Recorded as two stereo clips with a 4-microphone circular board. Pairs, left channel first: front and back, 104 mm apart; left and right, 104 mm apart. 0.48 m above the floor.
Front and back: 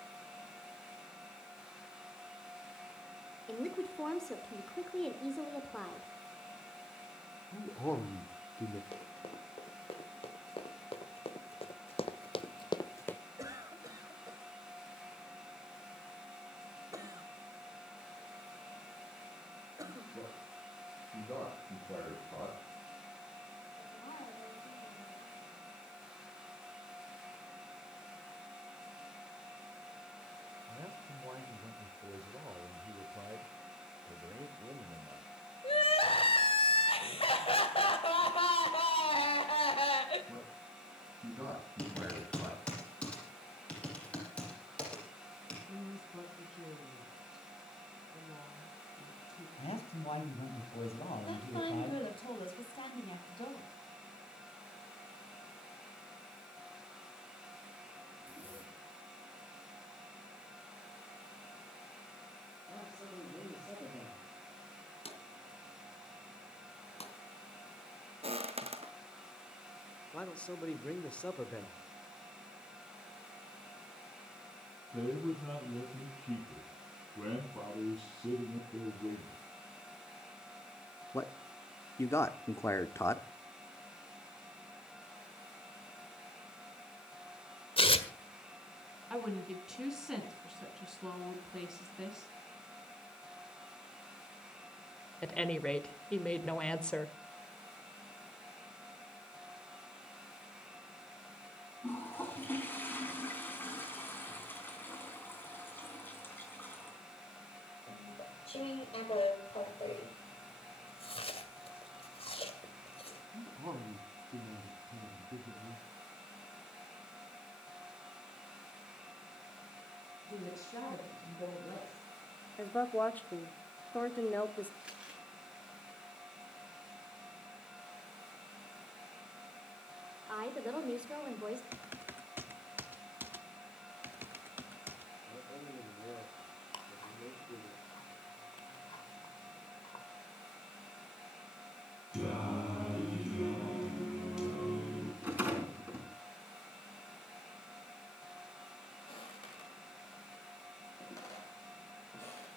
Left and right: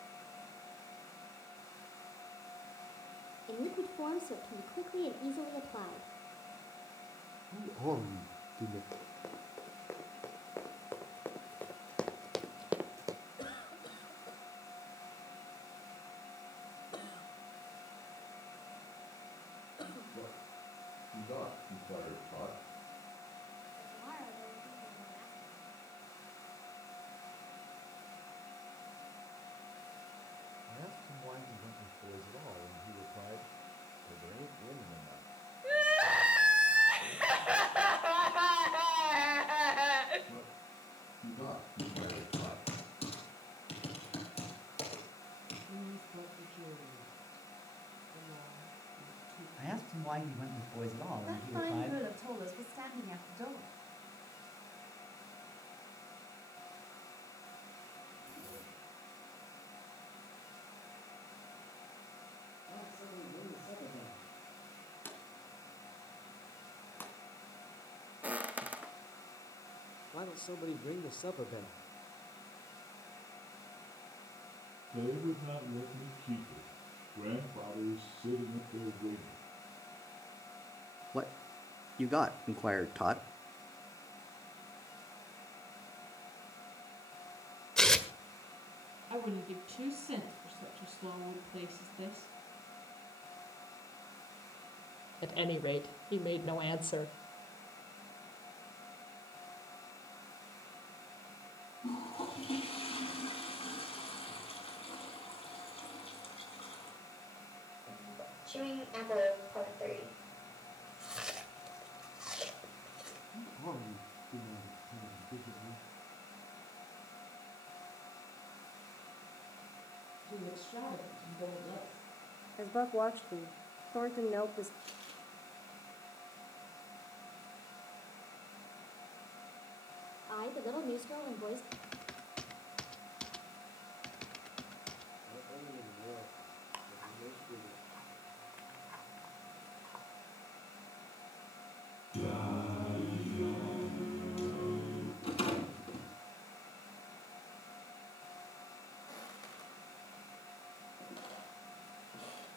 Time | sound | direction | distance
3.5 | a woman speaking | 85° left | 1.3 m
7.5 | a man speaking | 60° right | 1.6 m
8.9 | running footsteps | 25° left | 3.5 m
13.4 | a cough | 125° left | 3 m
20.1 | a man speaking | 75° left | 9 m
23.8 | a woman speaking | straight ahead | 5 m
30.7 | a man speaking | 125° right | 1.6 m
35.6 | crying | 10° right | 3 m
40.3 | a man speaking | 100° left | 6.5 m
41.8 | typing on a keyboard | 80° left | 7 m
45.7 | a woman speaking | 95° right | 4.5 m
49.6 | a man speaking | 5° right | 3.5 m
51.3 | a woman speaking | 30° right | 4 m
58.2 | a zipper | 110° right | 6 m
62.7 | a man speaking | 85° left | 10 m
65.0 | a drawer | 20° left | 3 m
68.2 | footsteps | 165° right | 1.8 m
70.1 | a man speaking | 75° left | 1.1 m
74.9 | a man speaking | 85° right | 4.5 m
81.1 | a man speaking | 10° right | 0.9 m
87.8 | tearing paper | 5° left | 1.7 m
89.1 | a woman speaking | 95° right | 5 m
95.2 | a woman speaking | 80° left | 1.5 m
101.8 | a toilet flushing | 70° left | 4 m
107.9 | chewing | 5° right | 2.5 m
113.3 | a man speaking | 130° left | 3 m
120.3 | a woman speaking | 60° left | 7 m
122.6 | a woman speaking | 55° left | 1.2 m
124.8 | crumpling | 100° right | 8.5 m
130.3 | a woman speaking | 105° left | 2 m
131.7 | typing on a keyboard | 155° left | 0.9 m
135.3 | a man speaking | 55° right | 8 m
136.7 | ticking | 20° right | 1.9 m
142.1 | singing | 95° left | 9 m
145.2 | a rattle | 105° left | 4.5 m
149.1 | footsteps | 35° left | 6 m